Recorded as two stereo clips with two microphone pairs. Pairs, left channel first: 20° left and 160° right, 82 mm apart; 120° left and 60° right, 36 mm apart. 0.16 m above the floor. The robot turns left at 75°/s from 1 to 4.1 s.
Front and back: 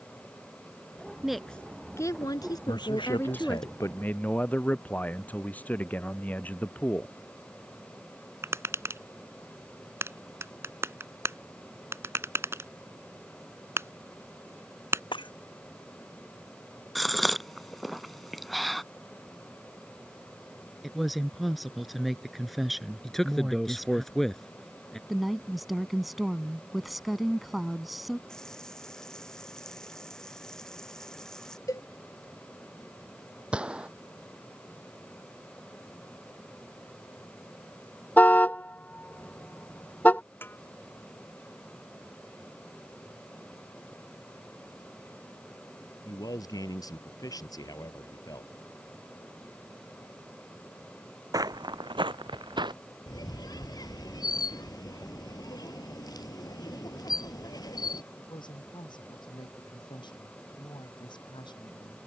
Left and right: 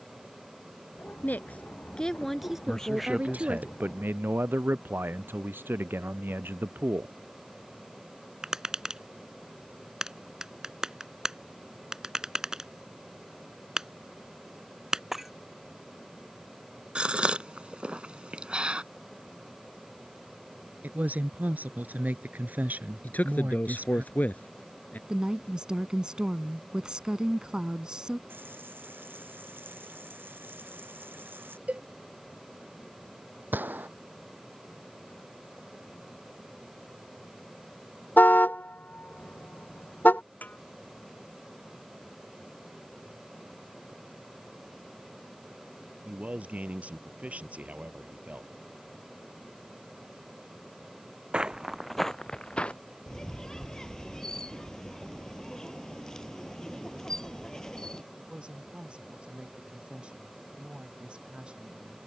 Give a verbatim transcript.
Next, give one Mercer teaspoonful shook every his two or head, but made no other reply until we stood again on the edge of the pool. It was impossible to make the confession. He took the dose forthwith. The night was dark and stormy, with scudding clouds so... He was gaining some proficiency, however, he felt. It was impossible to make the confession more dispassionately.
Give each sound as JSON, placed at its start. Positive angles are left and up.
{"t": 1.2, "sound": "a woman speaking", "azimuth_deg": 115}
{"t": 2.7, "sound": "a man speaking", "azimuth_deg": 55}
{"t": 8.4, "sound": "tapping", "azimuth_deg": -120}
{"t": 15.1, "sound": "breaking glass", "azimuth_deg": 25}
{"t": 16.9, "sound": "a gasp", "azimuth_deg": -70}
{"t": 20.8, "sound": "a woman speaking", "azimuth_deg": -70}
{"t": 23.0, "sound": "a man speaking", "azimuth_deg": 105}
{"t": 25.1, "sound": "a woman speaking", "azimuth_deg": -70}
{"t": 28.3, "sound": "a running tap", "azimuth_deg": -65}
{"t": 31.7, "sound": "a cowbell", "azimuth_deg": -20}
{"t": 33.5, "sound": "a gunshot", "azimuth_deg": -85}
{"t": 38.2, "sound": "a car horn", "azimuth_deg": 90}
{"t": 40.4, "sound": "a snare drum", "azimuth_deg": 85}
{"t": 46.0, "sound": "a man speaking", "azimuth_deg": -15}
{"t": 51.3, "sound": "footsteps", "azimuth_deg": -120}
{"t": 53.1, "sound": "a squeak", "azimuth_deg": 50}
{"t": 58.2, "sound": "a woman speaking", "azimuth_deg": 0}